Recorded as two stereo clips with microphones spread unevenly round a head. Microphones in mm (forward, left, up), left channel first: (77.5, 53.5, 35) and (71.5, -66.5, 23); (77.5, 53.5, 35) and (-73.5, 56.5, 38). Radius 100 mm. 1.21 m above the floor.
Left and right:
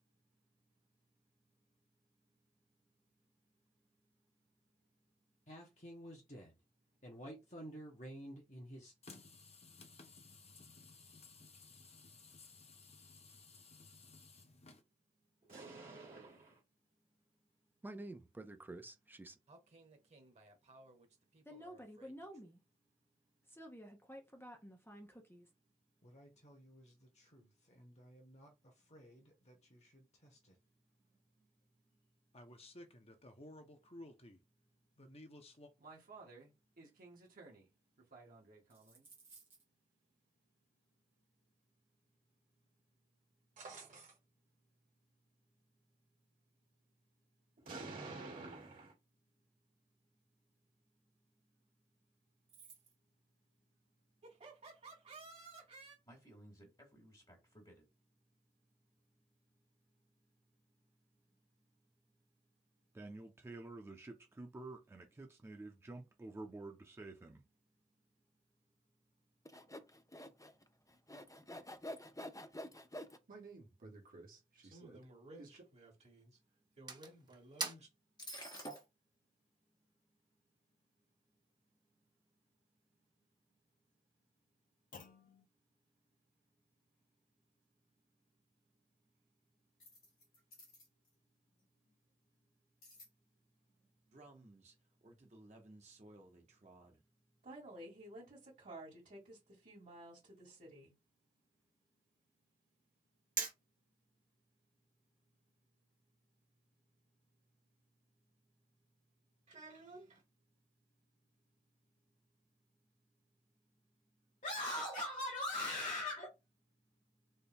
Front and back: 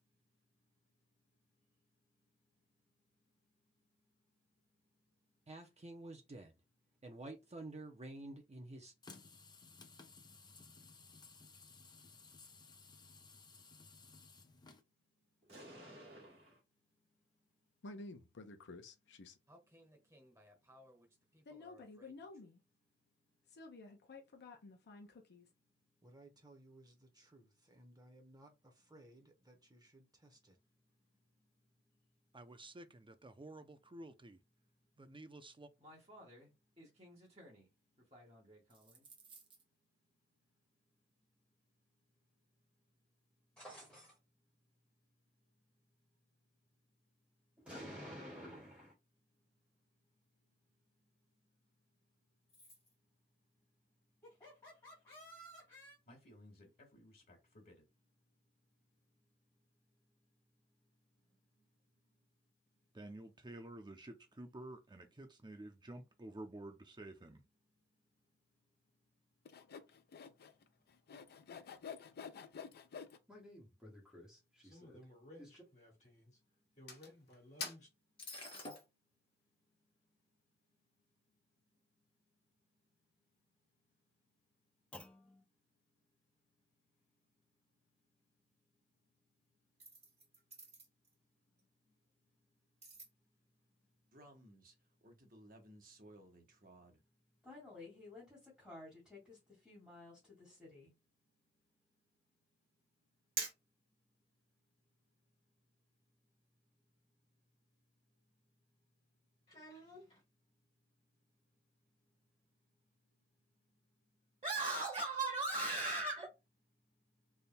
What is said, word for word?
Half King was dead, and White Thunder reigned in his... My name, Brother Chris, she said. How came the king by a power which the people... Then nobody would know me. Sylvia had quite forgotten the fine cookies. What I tell you is the truth, and I am not afraid that you should test it. I was sickened at the horrible cruelty, the needless slow... My father is king's attorney, replied Andre calmly. My feelings in every respect forbidden. Daniel Taylor, the ship's cooper, and a Kits native jumped overboard to save him. My name, Brother Chris, she Some said. Some of them were red naphthines. They were written by loving... drums, or to the leavened soil they trod. Finally, he lent us a car to take us the few miles to the city. Honey?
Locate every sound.
5.5 s a man speaking: 130° left, 0.8 m
9.0 s a running tap: 60° left, 0.7 m
15.4 s an explosion: 140° right, 2 m
17.8 s a man speaking: 15° right, 0.7 m
19.5 s a man speaking: 110° right, 1.1 m
21.4 s a woman speaking: 15° left, 0.8 m
26.0 s a man speaking: 115° left, 0.9 m
32.3 s a man speaking: 125° left, 0.6 m
35.8 s a man speaking: 120° right, 1.6 m
38.7 s a dropped coin: 165° right, 0.6 m
43.6 s a drawer: 85° right, 1.4 m
47.6 s an explosion: 95° right, 2 m
52.5 s keys jangling: 70° right, 1.8 m
54.2 s laughter: 75° right, 1.9 m
56.0 s a man speaking: 30° left, 1.7 m
63.0 s a man speaking: 140° right, 0.5 m
69.5 s sawing: 20° left, 0.6 m
73.3 s a man speaking: 95° right, 1.5 m
74.6 s a man speaking: 60° right, 1.9 m
76.9 s a door slam: 35° right, 1.0 m
78.2 s breaking glass: 45° left, 1.7 m
84.9 s a clunk: 80° left, 0.6 m
89.8 s keys jangling: 130° left, 1.7 m
94.1 s a man speaking: 140° right, 1.0 m
97.4 s a woman speaking: 95° right, 2 m
103.4 s hammering: 140° right, 0.9 m
109.5 s a child speaking: 65° right, 2.5 m
114.4 s a scream: 130° left, 1.5 m